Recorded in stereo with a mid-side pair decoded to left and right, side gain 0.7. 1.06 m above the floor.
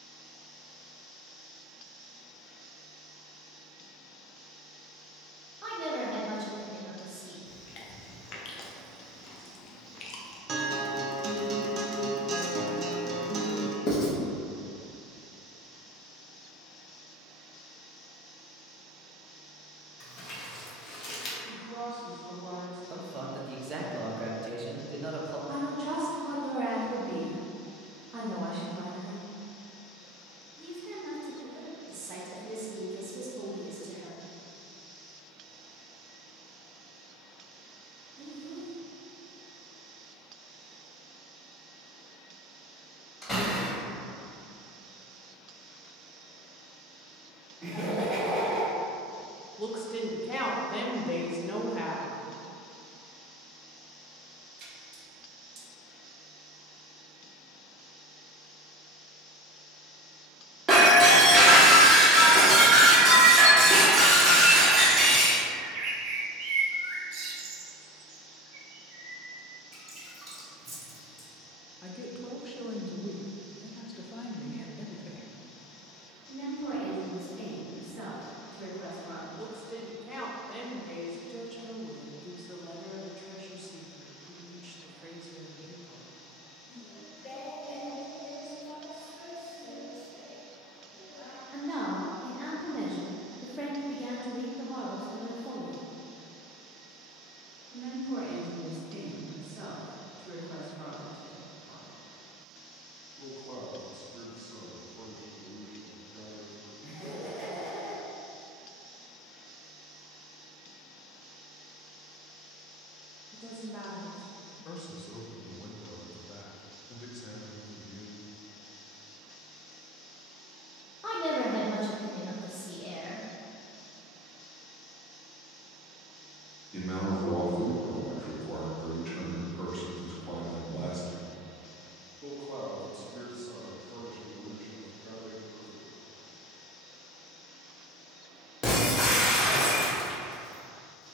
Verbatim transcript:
I never had much of anything on the sea. Some thought that the exact law of gravitation did not apply. I don't trust what your aunt would be. I know I should find her. Leave her enough to do it. The sight of this Lucas was odious to her. Looks didn't count them days no how. I get twelve shillings a week. That has to find me and everything. And then poor Andy was paying himself to request Ron. Looks didn't count them days. Judge Owen gives the letter of the treasure seeker who reached the Fraser and Maple. And now, in ample measure, the French began to reap the horrors of their folly. And then poor Andy was paying himself to request Ron. It doesn't matter. Ursus opened the window at the back and examined the view. I never had much opinion of the sea air. The amount of raw food products required for each hundred persons is quite unlasting. Full clouds, weird sun, furnish the illusion of crowded food.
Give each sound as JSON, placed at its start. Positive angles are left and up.
{"t": 5.6, "sound": "a woman speaking", "azimuth_deg": -10, "distance_m": 1.6}
{"t": 7.5, "sound": "chewing", "azimuth_deg": 55, "distance_m": 0.5}
{"t": 10.5, "sound": "a guitar", "azimuth_deg": -35, "distance_m": 0.5}
{"t": 13.9, "sound": "writing", "azimuth_deg": 55, "distance_m": 0.8}
{"t": 20.0, "sound": "crumpling", "azimuth_deg": 50, "distance_m": 1.0}
{"t": 21.4, "sound": "a woman speaking", "azimuth_deg": -60, "distance_m": 1.5}
{"t": 22.9, "sound": "a man speaking", "azimuth_deg": -35, "distance_m": 0.8}
{"t": 25.5, "sound": "a woman speaking", "azimuth_deg": -35, "distance_m": 1.0}
{"t": 30.6, "sound": "a woman speaking", "azimuth_deg": 0, "distance_m": 1.0}
{"t": 31.9, "sound": "a woman speaking", "azimuth_deg": -55, "distance_m": 1.0}
{"t": 38.2, "sound": "a child speaking", "azimuth_deg": -25, "distance_m": 1.0}
{"t": 43.2, "sound": "a door slam", "azimuth_deg": 15, "distance_m": 1.5}
{"t": 47.6, "sound": "laughter", "azimuth_deg": -5, "distance_m": 1.5}
{"t": 49.6, "sound": "a woman speaking", "azimuth_deg": 20, "distance_m": 0.7}
{"t": 54.6, "sound": "a splash", "azimuth_deg": -50, "distance_m": 0.7}
{"t": 60.7, "sound": "breaking glass", "azimuth_deg": -20, "distance_m": 1.3}
{"t": 65.5, "sound": "a bird", "azimuth_deg": -70, "distance_m": 0.6}
{"t": 69.7, "sound": "dripping", "azimuth_deg": -10, "distance_m": 1.7}
{"t": 71.8, "sound": "a woman speaking", "azimuth_deg": 15, "distance_m": 0.6}
{"t": 76.3, "sound": "a woman speaking", "azimuth_deg": -10, "distance_m": 1.8}
{"t": 79.4, "sound": "a woman speaking", "azimuth_deg": 15, "distance_m": 0.8}
{"t": 81.3, "sound": "a woman speaking", "azimuth_deg": -15, "distance_m": 0.7}
{"t": 86.7, "sound": "singing", "azimuth_deg": 35, "distance_m": 0.7}
{"t": 91.5, "sound": "a woman speaking", "azimuth_deg": 0, "distance_m": 0.6}
{"t": 97.7, "sound": "a woman speaking", "azimuth_deg": -50, "distance_m": 1.4}
{"t": 103.2, "sound": "a man speaking", "azimuth_deg": -5, "distance_m": 2.0}
{"t": 106.8, "sound": "laughter", "azimuth_deg": 10, "distance_m": 1.6}
{"t": 113.3, "sound": "a woman speaking", "azimuth_deg": 15, "distance_m": 0.8}
{"t": 114.7, "sound": "a man speaking", "azimuth_deg": 35, "distance_m": 0.6}
{"t": 121.0, "sound": "a woman speaking", "azimuth_deg": 20, "distance_m": 0.5}
{"t": 126.7, "sound": "a man speaking", "azimuth_deg": 0, "distance_m": 1.3}
{"t": 132.2, "sound": "a man speaking", "azimuth_deg": -20, "distance_m": 1.2}
{"t": 138.6, "sound": "breaking glass", "azimuth_deg": 35, "distance_m": 1.2}